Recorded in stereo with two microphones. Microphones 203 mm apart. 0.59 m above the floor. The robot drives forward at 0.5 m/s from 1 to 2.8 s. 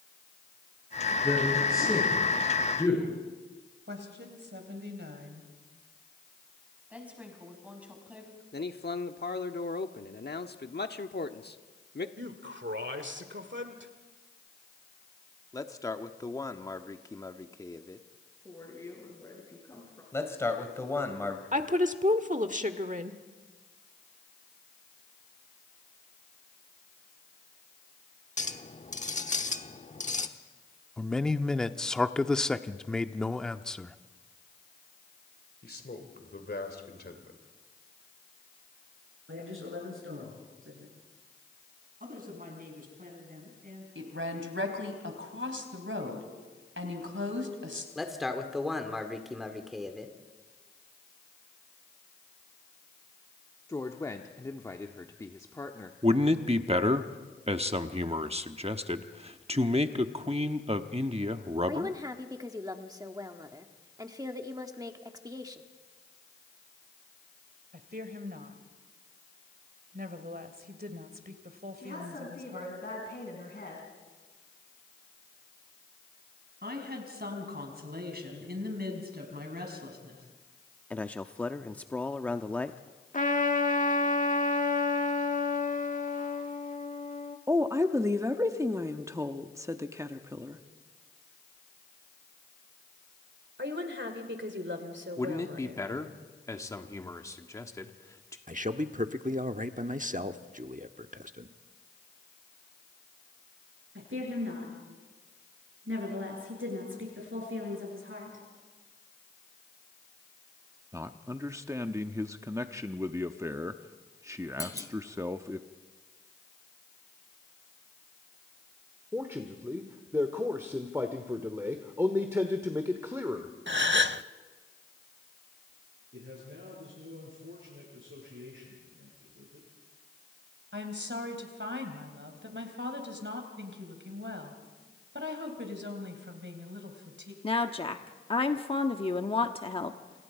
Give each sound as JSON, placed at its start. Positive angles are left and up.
{"t": 1.2, "sound": "a man speaking", "side_deg": 15, "distance_m": 9.0}
{"t": 3.9, "sound": "a woman speaking", "side_deg": -60, "distance_m": 4.0}
{"t": 6.9, "sound": "a woman speaking", "side_deg": -5, "distance_m": 5.0}
{"t": 8.5, "sound": "a man speaking", "side_deg": 55, "distance_m": 1.1}
{"t": 12.2, "sound": "a man speaking", "side_deg": -65, "distance_m": 1.7}
{"t": 15.5, "sound": "a man speaking", "side_deg": 15, "distance_m": 1.1}
{"t": 18.4, "sound": "a woman speaking", "side_deg": 15, "distance_m": 7.5}
{"t": 20.1, "sound": "a man speaking", "side_deg": 15, "distance_m": 2.5}
{"t": 21.5, "sound": "a woman speaking", "side_deg": -40, "distance_m": 1.2}
{"t": 28.4, "sound": "a clink", "side_deg": 35, "distance_m": 1.0}
{"t": 31.0, "sound": "a man speaking", "side_deg": 5, "distance_m": 0.8}
{"t": 35.6, "sound": "a man speaking", "side_deg": 50, "distance_m": 2.5}
{"t": 39.3, "sound": "a man speaking", "side_deg": -85, "distance_m": 8.0}
{"t": 42.0, "sound": "a woman speaking", "side_deg": -45, "distance_m": 5.5}
{"t": 44.0, "sound": "a woman speaking", "side_deg": -75, "distance_m": 3.5}
{"t": 48.0, "sound": "a man speaking", "side_deg": 0, "distance_m": 1.7}
{"t": 53.7, "sound": "a woman speaking", "side_deg": 15, "distance_m": 1.0}
{"t": 56.0, "sound": "a man speaking", "side_deg": -30, "distance_m": 1.0}
{"t": 61.7, "sound": "a woman speaking", "side_deg": -20, "distance_m": 1.5}
{"t": 67.7, "sound": "a woman speaking", "side_deg": -45, "distance_m": 2.0}
{"t": 71.8, "sound": "a woman speaking", "side_deg": 50, "distance_m": 5.5}
{"t": 76.6, "sound": "a woman speaking", "side_deg": -50, "distance_m": 4.5}
{"t": 80.9, "sound": "a man speaking", "side_deg": 5, "distance_m": 0.6}
{"t": 83.1, "sound": "a trumpet", "side_deg": 40, "distance_m": 1.3}
{"t": 87.5, "sound": "a woman speaking", "side_deg": -15, "distance_m": 1.0}
{"t": 93.6, "sound": "a woman speaking", "side_deg": -65, "distance_m": 2.5}
{"t": 95.2, "sound": "a man speaking", "side_deg": 15, "distance_m": 1.5}
{"t": 98.5, "sound": "a man speaking", "side_deg": -40, "distance_m": 1.0}
{"t": 104.0, "sound": "a woman speaking", "side_deg": -80, "distance_m": 8.0}
{"t": 110.9, "sound": "a man speaking", "side_deg": -15, "distance_m": 0.7}
{"t": 114.6, "sound": "a clunk", "side_deg": 15, "distance_m": 1.7}
{"t": 119.1, "sound": "a man speaking", "side_deg": -15, "distance_m": 1.4}
{"t": 123.7, "sound": "a gasp", "side_deg": -65, "distance_m": 0.6}
{"t": 126.1, "sound": "a man speaking", "side_deg": -80, "distance_m": 10.0}
{"t": 130.7, "sound": "a woman speaking", "side_deg": -65, "distance_m": 3.5}
{"t": 137.4, "sound": "a woman speaking", "side_deg": 25, "distance_m": 0.9}